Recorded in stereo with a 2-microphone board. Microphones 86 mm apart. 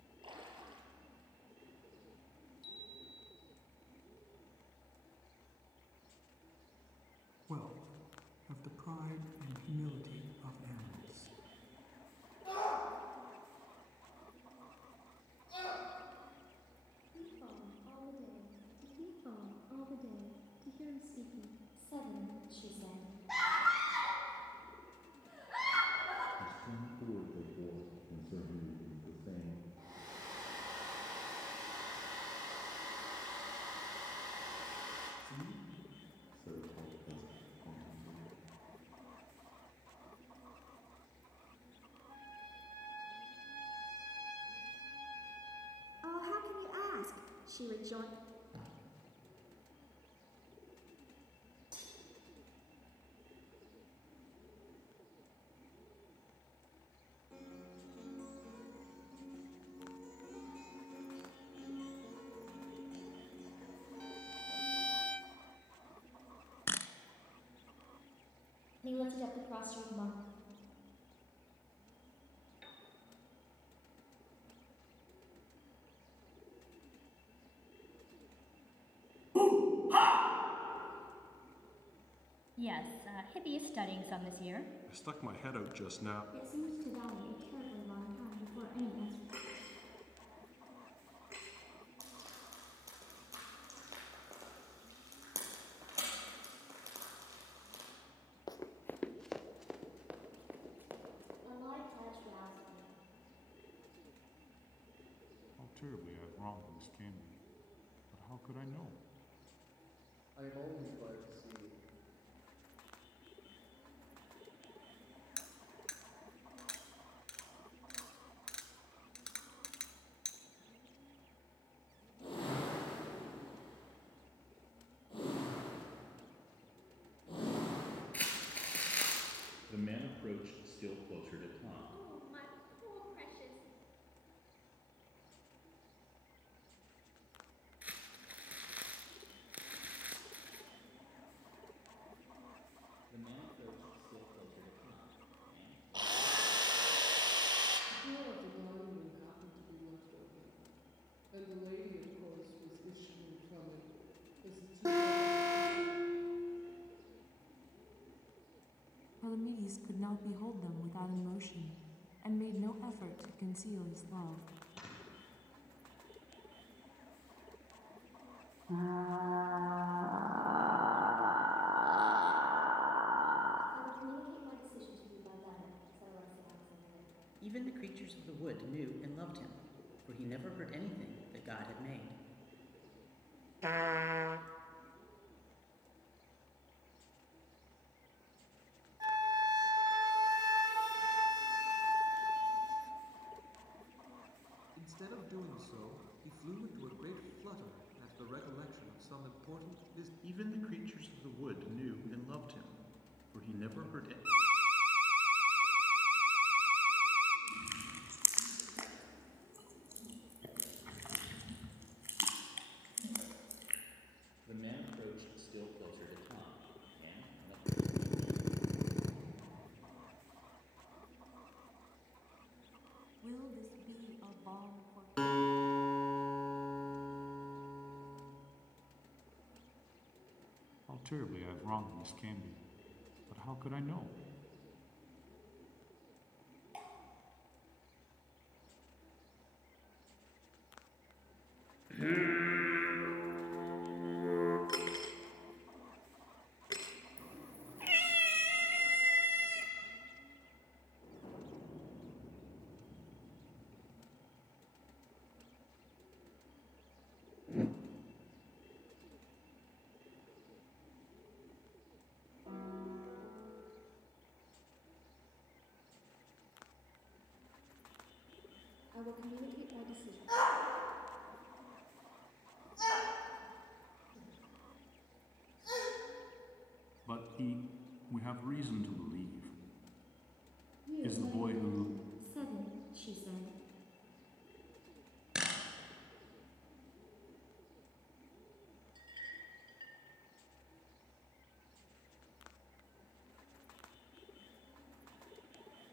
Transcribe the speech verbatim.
Well, of the pride and humility of animals. He phoned all the day, he phoned all the day to hear him speaking. Seven, she said. The strong chords of voice concerning you is the same. Oh, how can you ask? She rejoined. He lifted up the prostrate monk. Yes, uh, Hippie is studying some this year. I stuck my head out just now. It seems to Dolly a terribly long time before any answer. A light touch roused me. How terribly I've wronged Miss Candy. But how could I know? I am always glad to see you. The man approached still closer to Tom. Oh, my poor precious. The man approached still closer to Tom. The door of the dining room happened to be left open, and the lady, of course, was issuing from it as the two Palamedes could not behold them without emotion, and made no effort to conceal his love. Even the creatures of the wood knew and loved him, for he never hurt anything that God had made. Instead of doing so, he flew into a great flutter at the recollection of some important business. Even the creatures of the wood knew and loved him, for he never hurt it. The man approached still closer to Tom, and will this be a balm for How terribly I've wronged Miss Candy, but how could I know? I will communicate my decision. But he, we have reason to believe, you is the boy who... Seven, she said.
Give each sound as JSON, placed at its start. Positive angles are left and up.
{"t": 0.2, "sound": "a splash", "side_deg": -70, "distance_m": 3.0}
{"t": 2.6, "sound": "a chime", "side_deg": 70, "distance_m": 2.5}
{"t": 7.5, "sound": "a man speaking", "side_deg": -35, "distance_m": 2.0}
{"t": 12.4, "sound": "a shout", "side_deg": 70, "distance_m": 6.0}
{"t": 17.1, "sound": "a woman speaking", "side_deg": 30, "distance_m": 6.0}
{"t": 19.0, "sound": "a woman speaking", "side_deg": -15, "distance_m": 2.0}
{"t": 21.8, "sound": "a woman speaking", "side_deg": 70, "distance_m": 6.5}
{"t": 23.3, "sound": "a scream", "side_deg": 0, "distance_m": 10.0}
{"t": 26.4, "sound": "a man speaking", "side_deg": 60, "distance_m": 3.0}
{"t": 29.8, "sound": "a hair dryer", "side_deg": -45, "distance_m": 6.0}
{"t": 35.2, "sound": "a man speaking", "side_deg": 60, "distance_m": 6.0}
{"t": 42.1, "sound": "a trumpet", "side_deg": -65, "distance_m": 8.0}
{"t": 46.0, "sound": "a woman speaking", "side_deg": -40, "distance_m": 2.5}
{"t": 48.1, "sound": "tape being pulled", "side_deg": -60, "distance_m": 4.0}
{"t": 51.7, "sound": "cutlery clinking", "side_deg": -60, "distance_m": 6.5}
{"t": 57.3, "sound": "a guitar", "side_deg": -10, "distance_m": 6.5}
{"t": 64.0, "sound": "a violin", "side_deg": 15, "distance_m": 0.6}
{"t": 66.7, "sound": "a camera shutter", "side_deg": 25, "distance_m": 0.7}
{"t": 68.8, "sound": "a woman speaking", "side_deg": 20, "distance_m": 4.5}
{"t": 72.6, "sound": "a piano", "side_deg": -10, "distance_m": 3.5}
{"t": 79.3, "sound": "a shout", "side_deg": -20, "distance_m": 1.1}
{"t": 82.6, "sound": "a woman speaking", "side_deg": -15, "distance_m": 1.4}
{"t": 84.9, "sound": "a man speaking", "side_deg": 0, "distance_m": 1.4}
{"t": 86.3, "sound": "a woman speaking", "side_deg": 5, "distance_m": 2.5}
{"t": 89.3, "sound": "cutlery clinking", "side_deg": -30, "distance_m": 6.5}
{"t": 92.0, "sound": "frying", "side_deg": -40, "distance_m": 5.5}
{"t": 98.5, "sound": "running footsteps", "side_deg": 50, "distance_m": 1.1}
{"t": 101.5, "sound": "a woman speaking", "side_deg": -80, "distance_m": 9.0}
{"t": 105.6, "sound": "a man speaking", "side_deg": 15, "distance_m": 1.0}
{"t": 110.4, "sound": "a man speaking", "side_deg": -40, "distance_m": 5.5}
{"t": 115.4, "sound": "cutlery clinking", "side_deg": 10, "distance_m": 1.6}
{"t": 122.2, "sound": "a whoosh", "side_deg": 80, "distance_m": 5.5}
{"t": 128.1, "sound": "crumpling", "side_deg": 20, "distance_m": 3.0}
{"t": 129.7, "sound": "a man speaking", "side_deg": -10, "distance_m": 2.5}
{"t": 131.9, "sound": "a woman speaking", "side_deg": 20, "distance_m": 3.5}
{"t": 137.8, "sound": "crumpling", "side_deg": -20, "distance_m": 1.8}
{"t": 143.1, "sound": "a man speaking", "side_deg": -60, "distance_m": 3.0}
{"t": 145.9, "sound": "a drill", "side_deg": -60, "distance_m": 2.0}
{"t": 147.9, "sound": "a woman speaking", "side_deg": -45, "distance_m": 4.0}
{"t": 154.8, "sound": "an alarm", "side_deg": -35, "distance_m": 5.0}
{"t": 159.2, "sound": "a woman speaking", "side_deg": 35, "distance_m": 1.5}
{"t": 164.8, "sound": "snoring", "side_deg": -5, "distance_m": 6.5}
{"t": 168.7, "sound": "frying", "side_deg": -65, "distance_m": 2.5}
{"t": 173.7, "sound": "a woman speaking", "side_deg": -80, "distance_m": 8.0}
{"t": 177.4, "sound": "a man speaking", "side_deg": 5, "distance_m": 3.0}
{"t": 183.6, "sound": "a trumpet", "side_deg": -35, "distance_m": 0.7}
{"t": 189.0, "sound": "a flute", "side_deg": -50, "distance_m": 1.1}
{"t": 194.8, "sound": "a man speaking", "side_deg": -45, "distance_m": 2.5}
{"t": 200.2, "sound": "a man speaking", "side_deg": -10, "distance_m": 2.5}
{"t": 204.2, "sound": "an alarm", "side_deg": -20, "distance_m": 0.9}
{"t": 207.5, "sound": "crushing", "side_deg": -30, "distance_m": 1.7}
{"t": 214.5, "sound": "a man speaking", "side_deg": -65, "distance_m": 4.0}
{"t": 217.7, "sound": "a drill", "side_deg": 40, "distance_m": 0.8}
{"t": 223.2, "sound": "a woman speaking", "side_deg": -30, "distance_m": 1.6}
{"t": 225.2, "sound": "a guitar", "side_deg": 10, "distance_m": 2.5}
{"t": 230.9, "sound": "a man speaking", "side_deg": -15, "distance_m": 1.2}
{"t": 236.7, "sound": "dripping", "side_deg": -15, "distance_m": 4.0}
{"t": 241.9, "sound": "singing", "side_deg": 15, "distance_m": 3.0}
{"t": 244.7, "sound": "cutlery clinking", "side_deg": 50, "distance_m": 1.5}
{"t": 247.2, "sound": "a cat meowing", "side_deg": -25, "distance_m": 1.7}
{"t": 251.0, "sound": "an explosion", "side_deg": 70, "distance_m": 3.5}
{"t": 257.5, "sound": "a whoosh", "side_deg": -10, "distance_m": 1.0}
{"t": 262.4, "sound": "a piano", "side_deg": -90, "distance_m": 5.5}
{"t": 268.9, "sound": "a woman speaking", "side_deg": -70, "distance_m": 3.5}
{"t": 270.3, "sound": "a shout", "side_deg": 55, "distance_m": 7.5}
{"t": 277.1, "sound": "a man speaking", "side_deg": 20, "distance_m": 1.5}
{"t": 280.9, "sound": "a woman speaking", "side_deg": -65, "distance_m": 4.0}
{"t": 282.2, "sound": "a woman speaking", "side_deg": -15, "distance_m": 2.5}
{"t": 285.4, "sound": "a camera shutter", "side_deg": -10, "distance_m": 3.0}
{"t": 288.9, "sound": "a clink", "side_deg": -65, "distance_m": 2.5}